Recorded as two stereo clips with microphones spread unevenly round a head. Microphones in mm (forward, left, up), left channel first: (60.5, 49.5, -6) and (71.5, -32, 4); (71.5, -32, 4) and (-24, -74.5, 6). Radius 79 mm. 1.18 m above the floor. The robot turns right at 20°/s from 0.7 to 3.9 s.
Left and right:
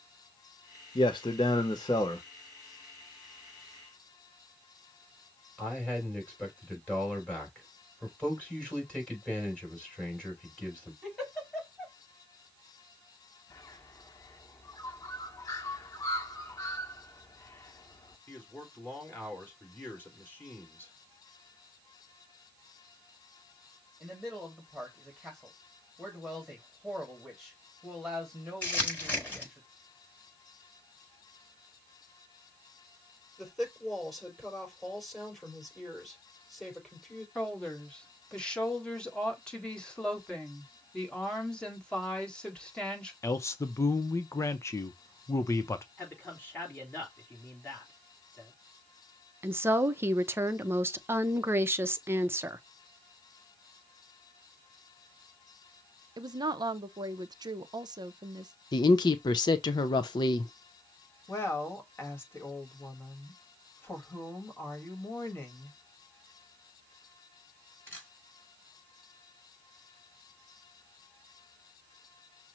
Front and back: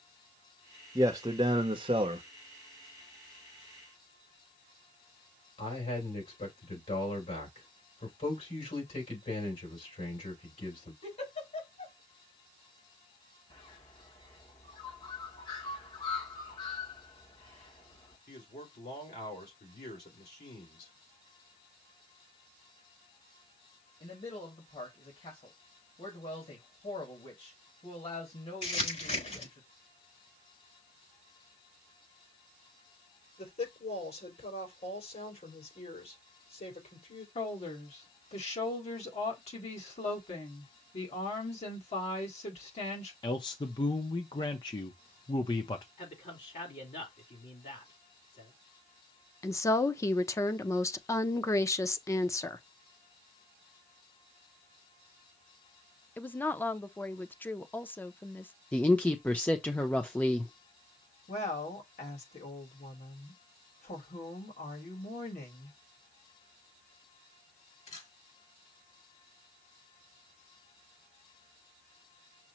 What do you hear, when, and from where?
0.9 s a man speaking: 135° left, 0.7 m; by 2.3 s 160° left, 0.7 m
5.6 s a man speaking: 20° left, 3.5 m
11.0 s a giggle: 15° left, 4.5 m
13.5 s a bird: 55° left, 0.9 m
18.3 s a man speaking: 30° left, 3.5 m
24.0 s a man speaking: 5° left, 2 m
28.6 s crumpling: 25° left, 4.5 m
33.4 s a woman speaking: 10° left, 4.5 m
37.4 s a woman speaking: 20° left, 1.7 m
43.2 s a man speaking: 60° left, 0.6 m
46.0 s a man speaking: 30° left, 3.5 m
49.4 s a woman speaking: 25° right, 0.7 m
56.2 s a woman speaking: 50° right, 0.6 m
58.7 s a woman speaking: 100° left, 0.6 m
61.3 s a woman speaking: 35° left, 1.6 m
67.9 s a camera shutter: 30° left, 3 m